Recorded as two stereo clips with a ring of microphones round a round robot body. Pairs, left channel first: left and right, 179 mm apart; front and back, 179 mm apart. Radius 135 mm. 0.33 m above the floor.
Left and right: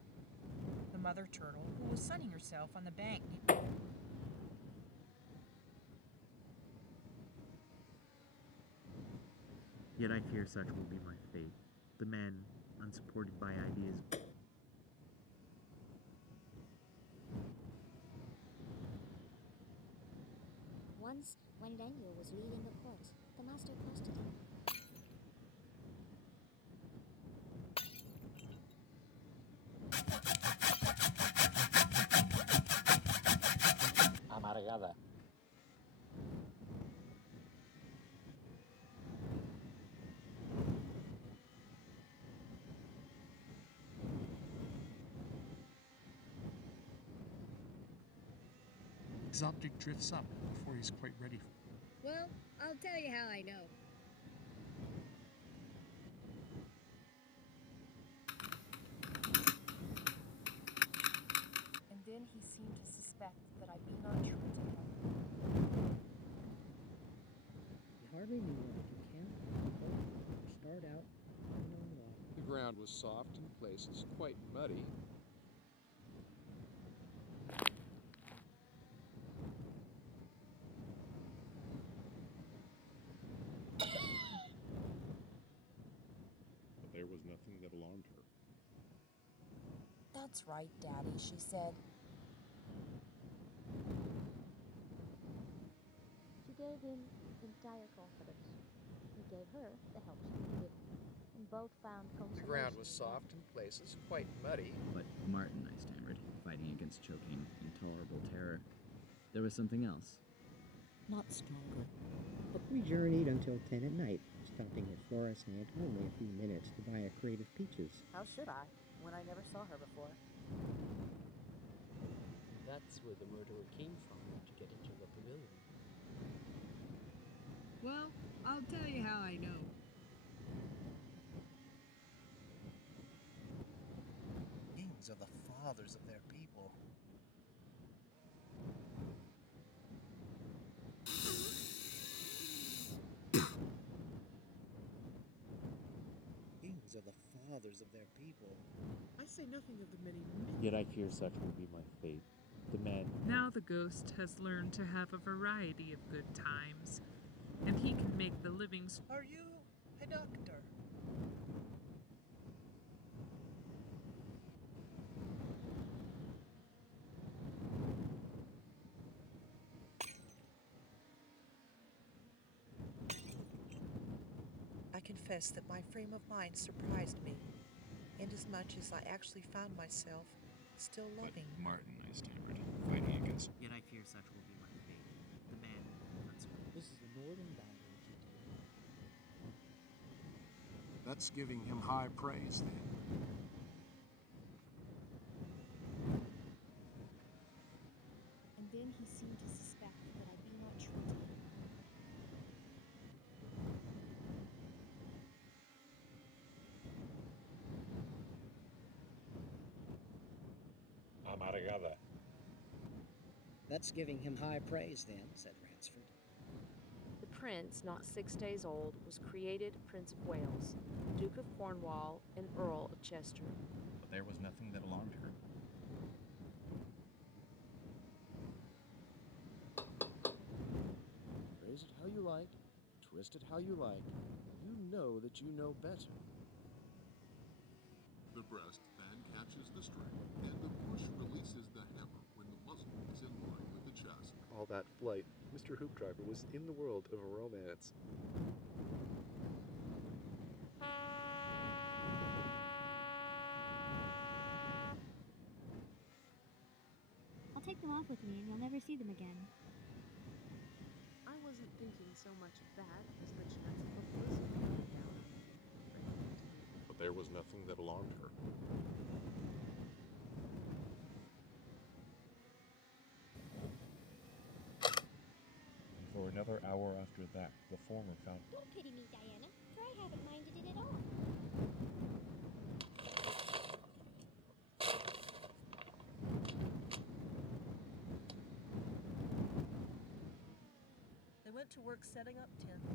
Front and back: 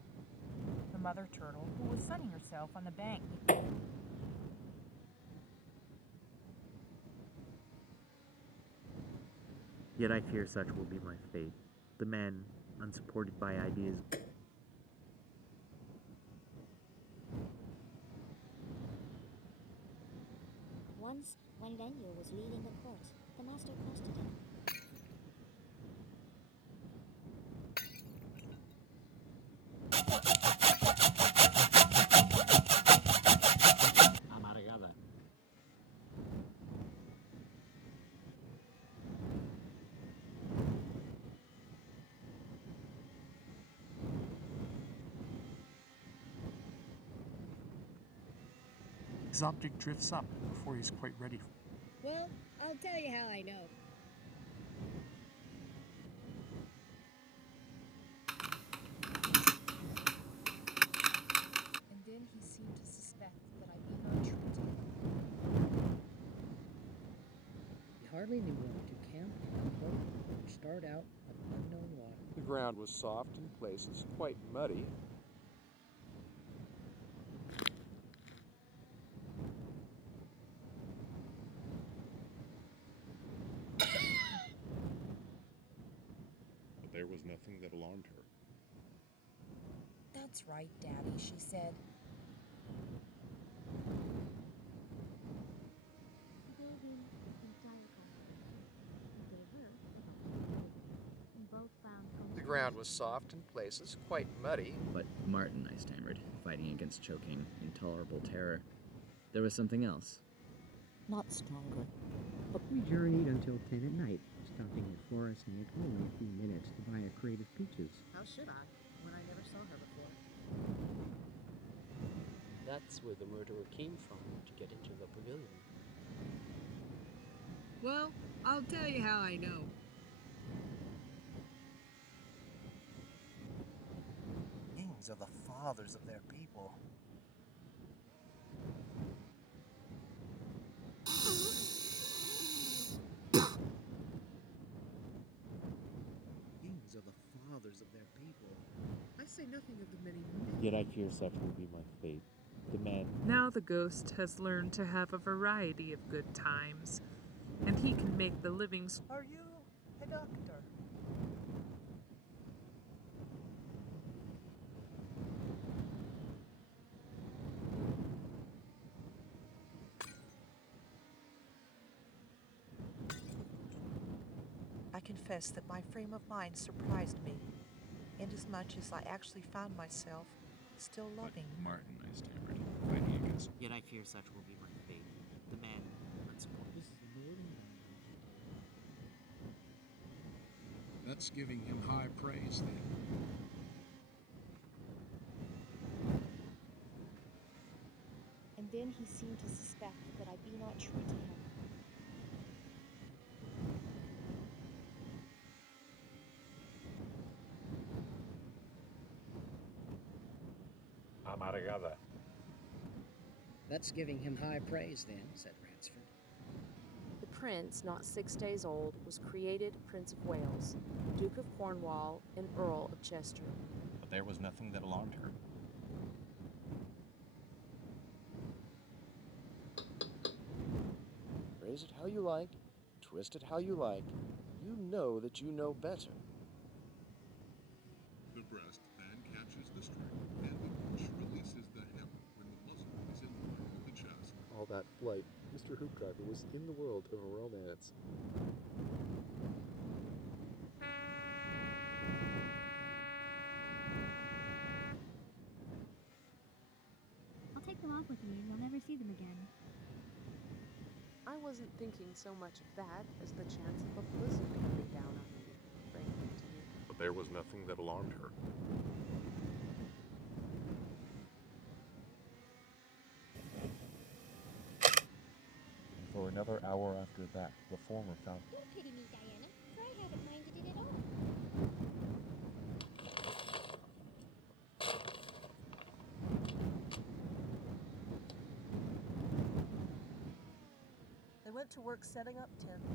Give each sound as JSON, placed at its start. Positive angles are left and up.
{"t": 0.9, "sound": "a woman speaking", "azimuth_deg": -80}
{"t": 3.5, "sound": "a thud", "azimuth_deg": 45}
{"t": 10.0, "sound": "a man speaking", "azimuth_deg": 100}
{"t": 14.1, "sound": "a thud", "azimuth_deg": 40}
{"t": 21.0, "sound": "a woman speaking", "azimuth_deg": 50}
{"t": 24.7, "sound": "breaking glass", "azimuth_deg": 30}
{"t": 29.9, "sound": "sawing", "azimuth_deg": 120}
{"t": 34.3, "sound": "a man speaking", "azimuth_deg": -25}
{"t": 49.3, "sound": "a man speaking", "azimuth_deg": 75}
{"t": 52.0, "sound": "a woman speaking", "azimuth_deg": 50}
{"t": 58.3, "sound": "typing on a keyboard", "azimuth_deg": 90}
{"t": 61.9, "sound": "a woman speaking", "azimuth_deg": 10}
{"t": 68.0, "sound": "a man speaking", "azimuth_deg": 150}
{"t": 72.4, "sound": "a man speaking", "azimuth_deg": 75}
{"t": 77.5, "sound": "footsteps", "azimuth_deg": 10}
{"t": 83.8, "sound": "laughter", "azimuth_deg": -150}
{"t": 86.8, "sound": "a man speaking", "azimuth_deg": 150}
{"t": 90.1, "sound": "a woman speaking", "azimuth_deg": 25}
{"t": 96.4, "sound": "a woman speaking", "azimuth_deg": -5}
{"t": 102.4, "sound": "a man speaking", "azimuth_deg": 90}
{"t": 104.9, "sound": "a man speaking", "azimuth_deg": 145}
{"t": 111.1, "sound": "a woman speaking", "azimuth_deg": 70}
{"t": 112.7, "sound": "a man speaking", "azimuth_deg": -45}
{"t": 118.1, "sound": "a man speaking", "azimuth_deg": 10}
{"t": 122.6, "sound": "a woman speaking", "azimuth_deg": 135}
{"t": 127.8, "sound": "a woman speaking", "azimuth_deg": 145}
{"t": 134.8, "sound": "a man speaking", "azimuth_deg": 75}
{"t": 141.1, "sound": "breathing", "azimuth_deg": 110}
{"t": 146.6, "sound": "a man speaking", "azimuth_deg": -45}
{"t": 149.2, "sound": "a woman speaking", "azimuth_deg": 35}
{"t": 150.6, "sound": "a man speaking", "azimuth_deg": 50}
{"t": 153.2, "sound": "a woman speaking", "azimuth_deg": 105}
{"t": 159.1, "sound": "a woman speaking", "azimuth_deg": -75}
{"t": 170.0, "sound": "breaking glass", "azimuth_deg": -40}
{"t": 174.9, "sound": "a woman speaking", "azimuth_deg": -90}
{"t": 181.2, "sound": "a man speaking", "azimuth_deg": -55}
{"t": 183.6, "sound": "a man speaking", "azimuth_deg": 125}
{"t": 186.7, "sound": "a man speaking", "azimuth_deg": -25}
{"t": 191.0, "sound": "a man speaking", "azimuth_deg": 15}
{"t": 198.6, "sound": "a woman speaking", "azimuth_deg": 95}
{"t": 211.2, "sound": "a man speaking", "azimuth_deg": -75}
{"t": 213.7, "sound": "a man speaking", "azimuth_deg": 40}
{"t": 217.2, "sound": "a woman speaking", "azimuth_deg": 165}
{"t": 224.0, "sound": "a man speaking", "azimuth_deg": 135}
{"t": 229.8, "sound": "knocking", "azimuth_deg": 10}
{"t": 231.6, "sound": "a man speaking", "azimuth_deg": 90}
{"t": 238.3, "sound": "a man speaking", "azimuth_deg": 25}
{"t": 244.4, "sound": "a man speaking", "azimuth_deg": 10}
{"t": 250.8, "sound": "a trumpet", "azimuth_deg": 25}
{"t": 257.6, "sound": "a woman speaking", "azimuth_deg": -45}
{"t": 261.3, "sound": "a woman speaking", "azimuth_deg": 90}
{"t": 266.9, "sound": "a man speaking", "azimuth_deg": 75}
{"t": 273.4, "sound": "a camera shutter", "azimuth_deg": 150}
{"t": 276.0, "sound": "a man speaking", "azimuth_deg": 60}
{"t": 278.5, "sound": "a woman speaking", "azimuth_deg": 40}
{"t": 282.8, "sound": "crumpling", "azimuth_deg": -50}
{"t": 291.4, "sound": "a woman speaking", "azimuth_deg": 70}